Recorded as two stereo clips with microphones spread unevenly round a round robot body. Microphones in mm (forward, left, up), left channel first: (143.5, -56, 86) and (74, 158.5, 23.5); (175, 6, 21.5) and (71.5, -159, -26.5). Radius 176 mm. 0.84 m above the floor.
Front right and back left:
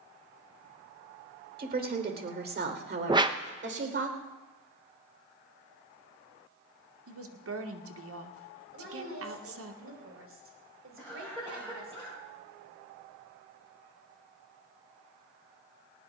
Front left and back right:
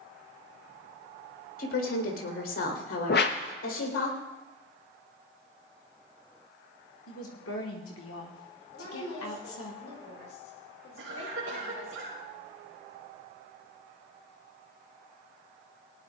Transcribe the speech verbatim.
She pretended to herself, however, that she thought It was burning to be off, to get Lucky outside. Escape from the forest is great for getting busy.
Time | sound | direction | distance
1.6 | a woman speaking | 60° left | 4 m
3.1 | a whoosh | 75° left | 1.0 m
7.1 | a woman speaking | 100° left | 1.8 m
8.7 | a woman speaking | 85° left | 5 m
11.0 | a cough | 170° right | 7 m